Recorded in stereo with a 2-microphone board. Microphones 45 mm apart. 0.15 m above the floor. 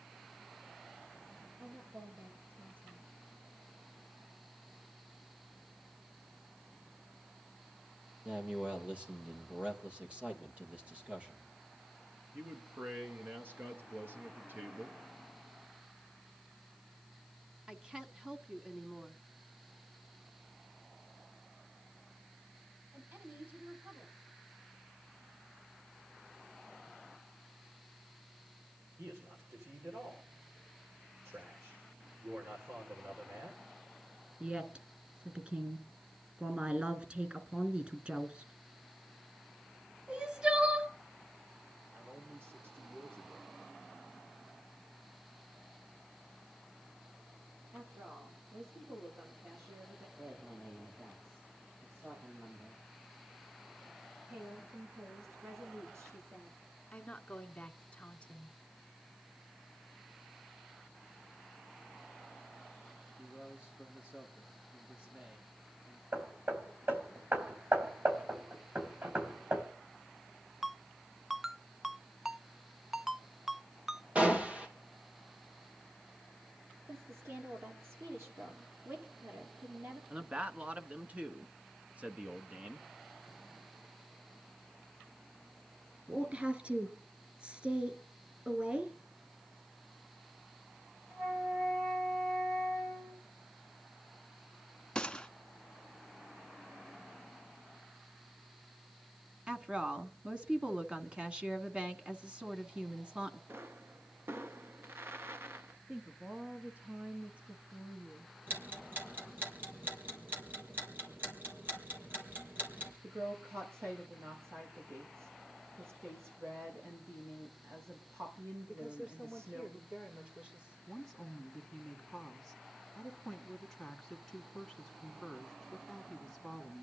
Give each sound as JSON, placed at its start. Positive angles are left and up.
{"t": 1.6, "sound": "a woman speaking", "side_deg": -50, "distance_m": 8.0}
{"t": 8.2, "sound": "a man speaking", "side_deg": -30, "distance_m": 4.0}
{"t": 12.3, "sound": "a man speaking", "side_deg": -45, "distance_m": 2.5}
{"t": 17.7, "sound": "a woman speaking", "side_deg": -20, "distance_m": 1.1}
{"t": 22.9, "sound": "a woman speaking", "side_deg": -50, "distance_m": 4.5}
{"t": 29.0, "sound": "a man speaking", "side_deg": -70, "distance_m": 8.5}
{"t": 34.4, "sound": "a woman speaking", "side_deg": -30, "distance_m": 2.5}
{"t": 40.1, "sound": "crying", "side_deg": -25, "distance_m": 1.9}
{"t": 41.9, "sound": "a man speaking", "side_deg": -55, "distance_m": 6.0}
{"t": 47.7, "sound": "a woman speaking", "side_deg": -75, "distance_m": 10.0}
{"t": 50.2, "sound": "a woman speaking", "side_deg": -50, "distance_m": 10.0}
{"t": 54.3, "sound": "a woman speaking", "side_deg": -75, "distance_m": 8.5}
{"t": 56.9, "sound": "a woman speaking", "side_deg": 25, "distance_m": 1.3}
{"t": 63.2, "sound": "a man speaking", "side_deg": -35, "distance_m": 5.5}
{"t": 66.1, "sound": "hammering", "side_deg": -55, "distance_m": 4.0}
{"t": 70.6, "sound": "a ringtone", "side_deg": -10, "distance_m": 0.6}
{"t": 74.2, "sound": "a gunshot", "side_deg": -30, "distance_m": 2.5}
{"t": 76.9, "sound": "a woman speaking", "side_deg": -70, "distance_m": 5.0}
{"t": 80.1, "sound": "a man speaking", "side_deg": -30, "distance_m": 1.3}
{"t": 86.1, "sound": "a woman speaking", "side_deg": -30, "distance_m": 2.5}
{"t": 91.1, "sound": "a flute", "side_deg": -80, "distance_m": 6.5}
{"t": 95.0, "sound": "a gunshot", "side_deg": 20, "distance_m": 0.8}
{"t": 99.5, "sound": "a woman speaking", "side_deg": -25, "distance_m": 1.3}
{"t": 103.5, "sound": "a pop", "side_deg": -60, "distance_m": 0.9}
{"t": 105.9, "sound": "a woman speaking", "side_deg": -30, "distance_m": 1.6}
{"t": 108.5, "sound": "ticking", "side_deg": -45, "distance_m": 4.5}
{"t": 113.0, "sound": "a woman speaking", "side_deg": -65, "distance_m": 6.5}
{"t": 118.7, "sound": "a woman speaking", "side_deg": -30, "distance_m": 5.0}
{"t": 120.9, "sound": "a woman speaking", "side_deg": 5, "distance_m": 1.8}